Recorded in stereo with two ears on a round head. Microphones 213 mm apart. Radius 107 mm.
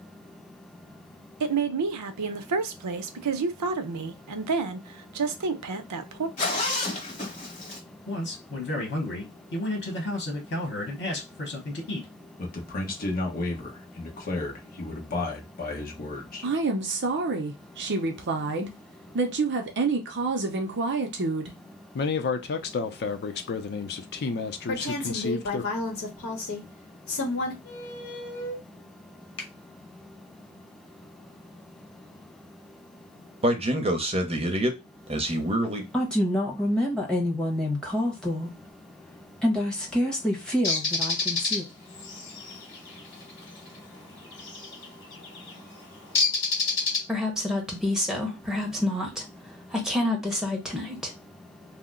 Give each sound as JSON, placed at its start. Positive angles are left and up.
{"t": 1.4, "sound": "a woman speaking", "side_deg": -75, "distance_m": 0.6}
{"t": 6.4, "sound": "a zipper", "side_deg": 35, "distance_m": 1.3}
{"t": 8.1, "sound": "a man speaking", "side_deg": 45, "distance_m": 0.9}
{"t": 12.4, "sound": "a man speaking", "side_deg": 40, "distance_m": 1.1}
{"t": 16.4, "sound": "a woman speaking", "side_deg": -50, "distance_m": 0.6}
{"t": 21.9, "sound": "a man speaking", "side_deg": 45, "distance_m": 0.5}
{"t": 24.7, "sound": "a woman speaking", "side_deg": 60, "distance_m": 1.3}
{"t": 27.6, "sound": "a squeak", "side_deg": 60, "distance_m": 1.8}
{"t": 29.4, "sound": "a finger snap", "side_deg": 25, "distance_m": 1.0}
{"t": 33.4, "sound": "a man speaking", "side_deg": -25, "distance_m": 0.7}
{"t": 35.9, "sound": "a woman speaking", "side_deg": 5, "distance_m": 1.1}
{"t": 40.6, "sound": "a bird", "side_deg": 55, "distance_m": 1.9}
{"t": 47.1, "sound": "a woman speaking", "side_deg": 0, "distance_m": 1.0}